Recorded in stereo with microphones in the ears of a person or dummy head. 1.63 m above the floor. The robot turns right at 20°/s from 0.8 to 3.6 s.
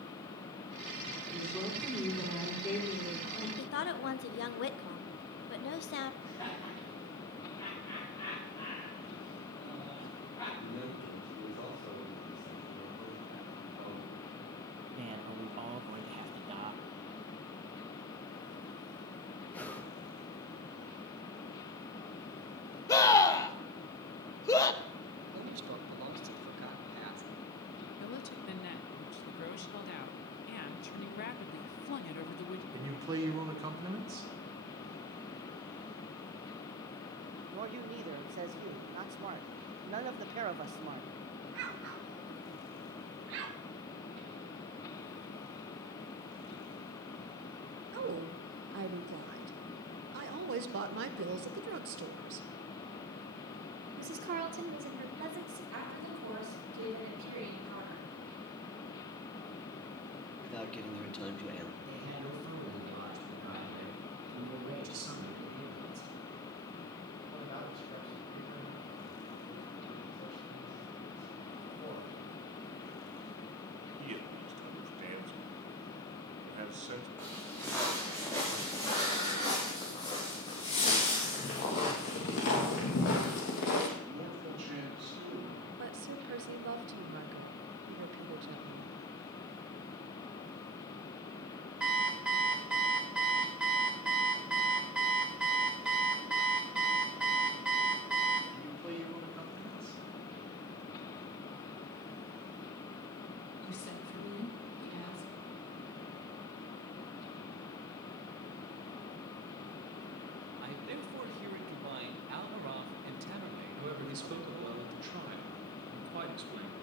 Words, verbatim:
It's work for you, but I gave you it. He thought it wanted young Whitcomb, but no sound. Man, are we all going to have to die? Williamsburg belongs to the forgotten past. Ella took the net which the Grosh held out, and, turning rapidly, flung it over the wood. Can you play your own accompaniments? Nor you neither, says you. Not smart. None of the pair of us smart. Oh, I replied. I always bought my pills at the drugstores. Missus Carlton was in her pleasant seat after the course, gave an imperial honor. Without getting there in time to end. They had no fun in the lodge for Friday, and were ready to summon the ambulance. What about expressing freedom? He at least understands it. Has sentiment. But Sir Percy loved you, Marco, he repeated gently. Can you play your own accompaniments? You sent for me? He asked. I therefore herein combine Al-Araf and Tamerlane, whoever he spoke of well at the trial, and quite explained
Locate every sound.
1.3 s a woman speaking: straight ahead, 5 m; by 3.5 s 45° left, 5 m
3.6 s a woman speaking: 55° left (ahead or behind), 0.7 m
6.2 s laughter: 15° left (ahead or behind), 3.5 m
10.6 s a man speaking: 85° left, 3.5 m
15.0 s a man speaking: 35° right (ahead or behind), 0.7 m
19.5 s breathing: 10° left (ahead or behind), 0.8 m
22.9 s a scream: 15° left (ahead or behind), 1.0 m
25.3 s a man speaking: 80° right, 1.5 m
28.0 s a woman speaking: 50° left (ahead or behind), 0.6 m
32.7 s a man speaking: 20° right (ahead or behind), 1.2 m
37.5 s a man speaking: 40° right (ahead or behind), 0.5 m
41.5 s an explosion: 55° right (ahead or behind), 0.8 m
47.9 s a woman speaking: 55° right (ahead or behind), 0.9 m
54.0 s a woman speaking: 45° right (ahead or behind), 1.2 m
55.7 s a woman speaking: 80° right, 5.5 m
60.4 s a man speaking: 5° left (ahead or behind), 1.6 m
61.8 s a man speaking: 80° right, 6.5 m
67.2 s a man speaking: 30° left (ahead or behind), 4.5 m
74.0 s a man speaking: 35° right (ahead or behind), 1.0 m
77.2 s footsteps: 10° left (ahead or behind), 6 m; by 83.9 s 65° left (ahead or behind), 4 m
84.0 s a man speaking: 35° right (ahead or behind), 8.5 m
85.8 s a woman speaking: 65° right (ahead or behind), 0.8 m
91.8 s an alarm clock: 5° right (ahead or behind), 1.0 m
98.5 s a man speaking: 5° left (ahead or behind), 3 m
103.6 s a woman speaking: 85° left, 6 m
110.6 s a man speaking: 55° right (ahead or behind), 0.9 m
113.8 s a man speaking: 55° right (ahead or behind), 1.6 m